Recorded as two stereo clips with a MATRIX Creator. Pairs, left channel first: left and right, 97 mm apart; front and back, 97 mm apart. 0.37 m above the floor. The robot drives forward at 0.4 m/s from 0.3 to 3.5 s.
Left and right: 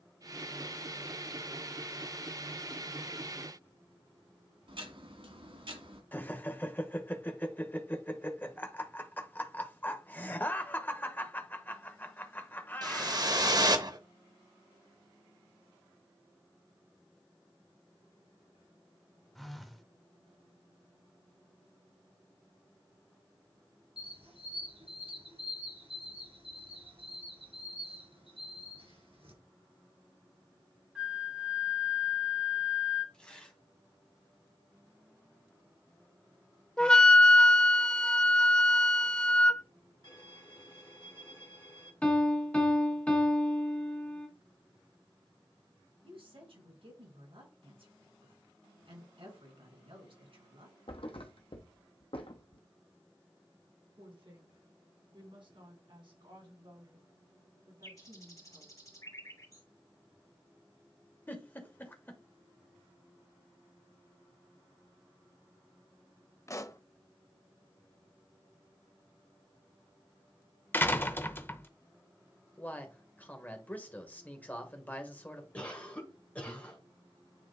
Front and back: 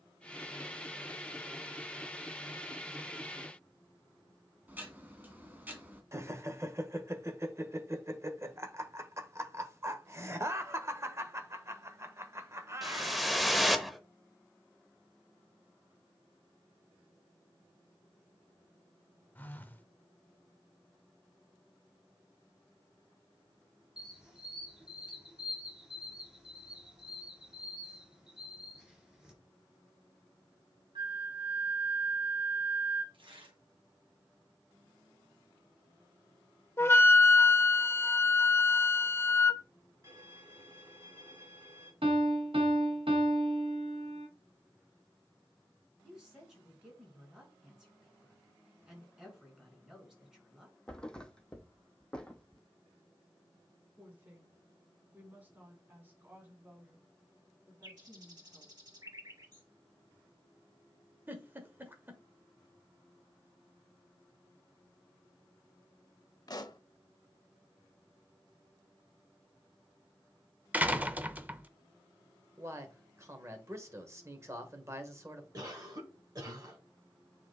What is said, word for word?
Poor thing. We must not ask aught about her, but that she needs help. Why, Comrade Bristow sneaks off and buys a sort of...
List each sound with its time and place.
4.7 s ticking: 110° right, 1.6 m
6.1 s laughter: 145° left, 1.0 m
12.8 s a whoosh: 90° right, 0.8 m
19.4 s a phone buzzing: straight ahead, 0.7 m
24.0 s a squeak: 95° right, 3 m
30.9 s a flute: 165° right, 3 m
33.1 s tearing paper: 170° left, 2 m
36.8 s a flute: 20° left, 0.6 m
40.0 s a violin: 125° left, 3 m
42.0 s a piano: 170° left, 1.4 m
46.0 s a woman speaking: 95° right, 4 m
50.9 s a thud: 80° left, 1.2 m
54.0 s a woman speaking: 110° right, 3 m
57.8 s a bird: 140° left, 3 m
61.3 s a giggle: 135° left, 1.2 m
66.5 s a pop: 40° left, 0.6 m
70.7 s a door slam: 125° left, 0.6 m
72.6 s a man speaking: 150° left, 1.4 m
75.5 s a cough: 160° left, 1.7 m